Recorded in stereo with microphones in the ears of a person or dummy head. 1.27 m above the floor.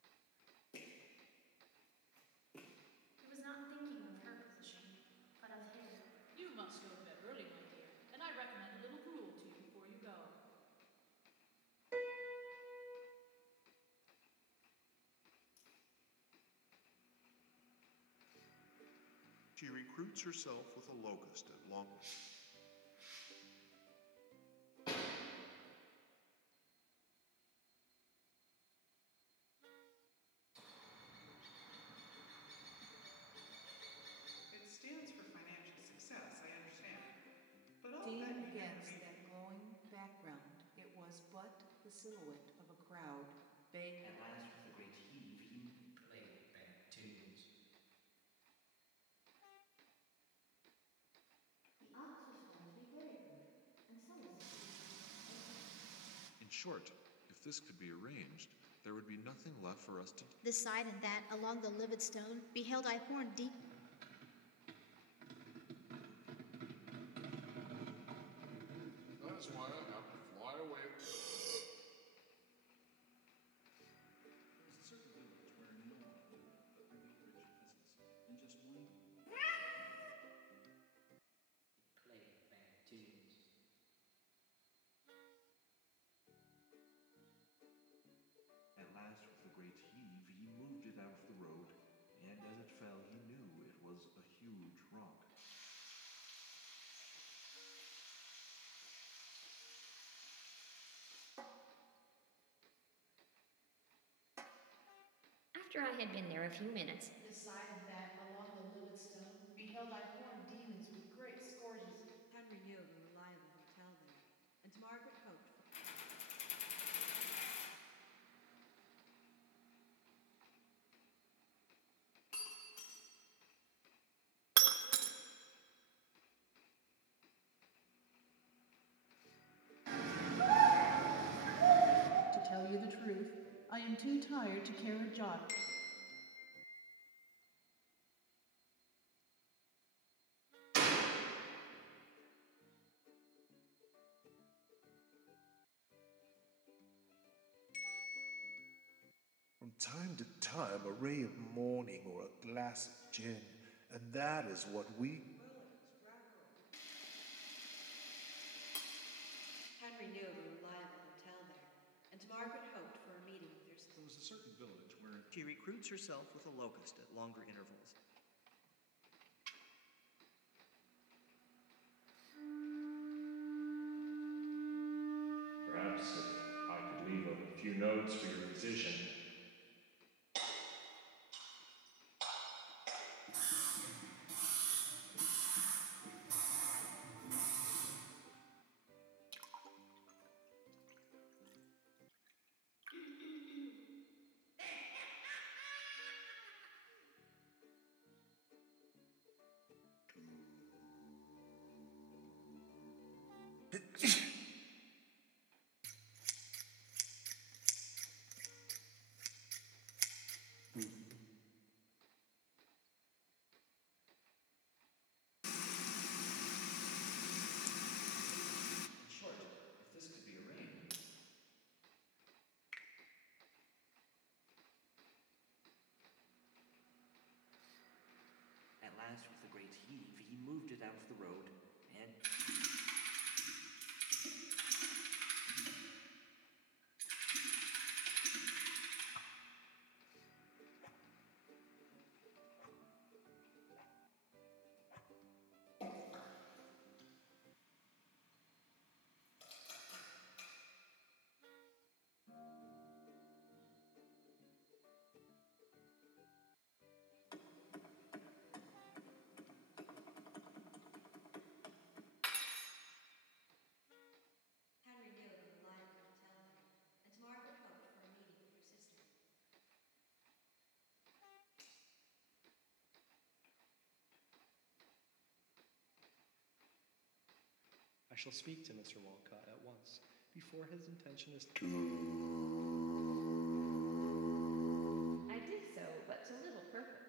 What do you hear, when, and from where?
0.7 s footsteps: 55° left (ahead or behind), 2.5 m; by 2.7 s 5° left (ahead or behind), 3.5 m
3.2 s a woman speaking: 85° right, 5 m
6.3 s a woman speaking: 30° right (ahead or behind), 3 m
11.9 s a piano: 10° right (ahead or behind), 0.7 m
15.6 s a crack: 80° left, 4 m
19.6 s a man speaking: 75° left (ahead or behind), 0.6 m
22.0 s a whoosh: 5° right (ahead or behind), 4 m
24.9 s a door slam: 25° left (ahead or behind), 6.5 m
30.6 s a bird: 5° right (ahead or behind), 4.5 m
34.5 s a woman speaking: 80° left, 3.5 m
38.0 s a woman speaking: 20° right (ahead or behind), 1.6 m
44.0 s a man speaking: 30° left (ahead or behind), 6 m
45.8 s a man speaking: 85° right, 6 m
51.8 s a woman speaking: 75° left (ahead or behind), 4 m
54.4 s frying: 65° right (ahead or behind), 1.2 m
56.4 s a man speaking: 70° left (ahead or behind), 0.6 m
60.4 s a woman speaking: 55° left (ahead or behind), 0.5 m
63.6 s cutlery clinking: 40° right (ahead or behind), 1.3 m
69.2 s a man speaking: 25° right (ahead or behind), 1.8 m
71.0 s breathing: 65° right (ahead or behind), 1.0 m
74.6 s a man speaking: 75° left (ahead or behind), 2.5 m
79.3 s a cat meowing: 50° left (ahead or behind), 0.9 m
81.8 s a man speaking: 30° right (ahead or behind), 3.5 m
88.8 s a man speaking: 80° left, 0.9 m
95.4 s frying: 10° left (ahead or behind), 5 m
101.4 s a cupboard door: 10° right (ahead or behind), 0.8 m
105.5 s a woman speaking: 45° right (ahead or behind), 1.0 m
107.2 s a woman speaking: 15° left (ahead or behind), 7 m
112.3 s a woman speaking: 55° left (ahead or behind), 0.7 m
115.7 s keys jangling: 40° left (ahead or behind), 0.7 m
122.3 s breaking glass: 45° left (ahead or behind), 3 m
124.6 s breaking glass: 70° right (ahead or behind), 0.9 m
129.9 s a scream: 65° right (ahead or behind), 3.5 m
132.3 s a woman speaking: 25° left (ahead or behind), 1.1 m
135.5 s a bell: 65° left (ahead or behind), 3 m
140.7 s a door slam: 65° right (ahead or behind), 5.5 m
147.7 s a bell: 40° left (ahead or behind), 2.5 m
149.6 s a man speaking: 10° right (ahead or behind), 0.5 m
155.3 s a woman speaking: 30° left (ahead or behind), 4.5 m
156.7 s a camera shutter: 15° left (ahead or behind), 1.3 m
159.8 s a woman speaking: 45° left (ahead or behind), 2.5 m
164.0 s a man speaking: 60° right (ahead or behind), 1.4 m
165.3 s a man speaking: 65° left (ahead or behind), 0.6 m
168.2 s a squeak: 45° right (ahead or behind), 0.7 m
172.3 s a flute: 50° right (ahead or behind), 6.5 m
175.7 s a man speaking: 55° right (ahead or behind), 2.0 m
180.3 s hammering: 65° right (ahead or behind), 6 m
183.3 s a scream: 55° right (ahead or behind), 1.8 m
189.3 s a splash: 20° right (ahead or behind), 0.6 m
192.9 s throat clearing: 80° left, 2.5 m
194.6 s laughter: 70° right (ahead or behind), 2.0 m
200.1 s singing: 65° left (ahead or behind), 0.8 m
203.7 s a sneeze: 55° right (ahead or behind), 0.6 m
205.8 s scissors: 50° right (ahead or behind), 0.7 m
210.7 s breathing: 35° right (ahead or behind), 1.3 m
215.4 s frying: 60° left (ahead or behind), 0.5 m
219.0 s a man speaking: 65° left (ahead or behind), 7 m
220.9 s a crack: centre (ahead or behind), 1.3 m
222.7 s a finger snap: 5° left (ahead or behind), 0.7 m
228.8 s a man speaking: 60° right (ahead or behind), 1.2 m
232.2 s typing on a keyboard: 65° right (ahead or behind), 3.5 m
239.2 s a whoosh: 30° left (ahead or behind), 0.5 m
245.8 s dripping: 30° left (ahead or behind), 5.5 m
252.3 s a guitar: 60° left (ahead or behind), 5.5 m
257.3 s keys jangling: 30° left (ahead or behind), 0.6 m
262.2 s cutlery clinking: 10° left (ahead or behind), 0.9 m
264.8 s a woman speaking: 60° left (ahead or behind), 6.5 m
271.6 s a finger snap: 30° left (ahead or behind), 3.5 m
278.1 s a man speaking: 40° right (ahead or behind), 0.9 m
281.6 s singing: 35° left (ahead or behind), 0.7 m
285.3 s a woman speaking: 35° right (ahead or behind), 1.1 m